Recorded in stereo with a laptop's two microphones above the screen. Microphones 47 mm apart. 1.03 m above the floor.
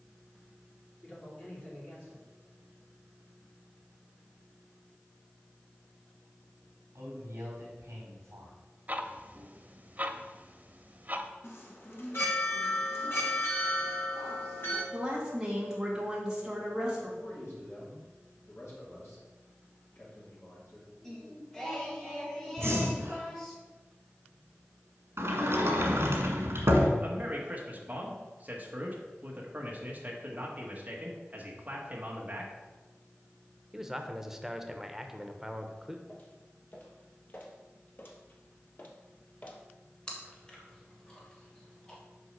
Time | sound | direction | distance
1.0 | a man speaking | 30° left (ahead or behind) | 3.5 m
7.0 | a man speaking | 65° right (ahead or behind) | 3.5 m
8.9 | ticking | 35° right (ahead or behind) | 0.8 m
11.4 | a chime | 55° left (ahead or behind) | 1.3 m
14.9 | a woman speaking | 15° right (ahead or behind) | 2 m
17.2 | a man speaking | 60° left (ahead or behind) | 2.5 m
21.0 | singing | 10° left (ahead or behind) | 1.2 m
22.6 | breathing | 65° right (ahead or behind) | 2.5 m
25.2 | a sliding door | 65° right (ahead or behind) | 1.5 m
27.0 | a man speaking | 35° right (ahead or behind) | 1.5 m
33.7 | a man speaking | 10° right (ahead or behind) | 0.9 m
36.1 | footsteps | 40° left (ahead or behind) | 1.9 m
40.1 | chewing | 15° left (ahead or behind) | 1.4 m